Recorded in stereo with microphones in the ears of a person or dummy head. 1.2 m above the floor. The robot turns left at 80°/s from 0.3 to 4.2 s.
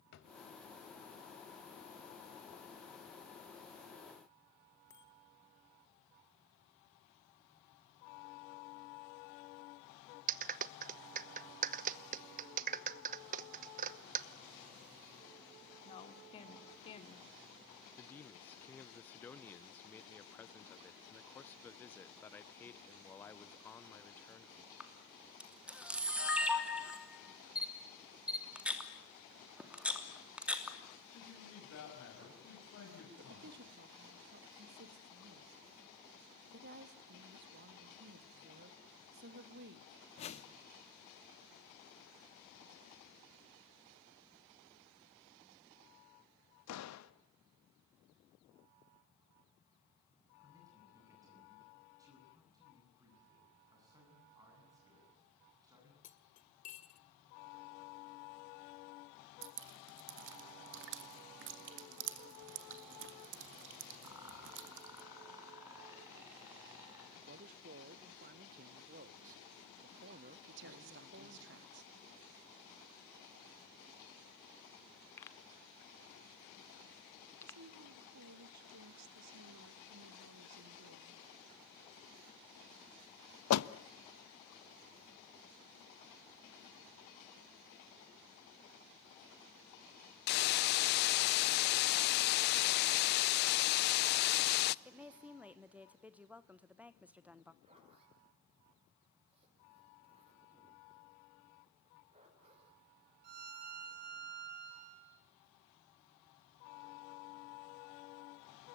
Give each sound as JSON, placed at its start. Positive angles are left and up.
{"t": 0.1, "sound": "a drawer", "side_deg": 55, "distance_m": 1.9}
{"t": 4.9, "sound": "a bicycle bell", "side_deg": 20, "distance_m": 3.5}
{"t": 10.3, "sound": "a clap", "side_deg": -40, "distance_m": 0.8}
{"t": 15.8, "sound": "a woman speaking", "side_deg": 30, "distance_m": 3.0}
{"t": 18.0, "sound": "a man speaking", "side_deg": 10, "distance_m": 0.8}
{"t": 24.8, "sound": "a camera shutter", "side_deg": -5, "distance_m": 2.5}
{"t": 31.1, "sound": "a man speaking", "side_deg": 80, "distance_m": 8.0}
{"t": 33.2, "sound": "a woman speaking", "side_deg": -50, "distance_m": 2.0}
{"t": 40.2, "sound": "a whoosh", "side_deg": 35, "distance_m": 1.9}
{"t": 46.7, "sound": "a door slam", "side_deg": 85, "distance_m": 1.5}
{"t": 50.4, "sound": "a man speaking", "side_deg": -15, "distance_m": 9.0}
{"t": 56.0, "sound": "cutlery clinking", "side_deg": 40, "distance_m": 1.4}
{"t": 59.4, "sound": "dripping", "side_deg": -60, "distance_m": 1.7}
{"t": 64.0, "sound": "a rattle", "side_deg": -15, "distance_m": 8.5}
{"t": 67.2, "sound": "a man speaking", "side_deg": -40, "distance_m": 0.5}
{"t": 70.5, "sound": "a woman speaking", "side_deg": -60, "distance_m": 2.5}
{"t": 75.2, "sound": "a pop", "side_deg": 15, "distance_m": 1.6}
{"t": 77.5, "sound": "a woman speaking", "side_deg": -80, "distance_m": 1.5}
{"t": 83.5, "sound": "a door slam", "side_deg": 85, "distance_m": 0.9}
{"t": 90.3, "sound": "a hiss", "side_deg": 50, "distance_m": 0.5}
{"t": 94.8, "sound": "a woman speaking", "side_deg": -5, "distance_m": 0.9}
{"t": 97.6, "sound": "a zipper", "side_deg": -30, "distance_m": 5.5}
{"t": 103.2, "sound": "a violin", "side_deg": -55, "distance_m": 2.5}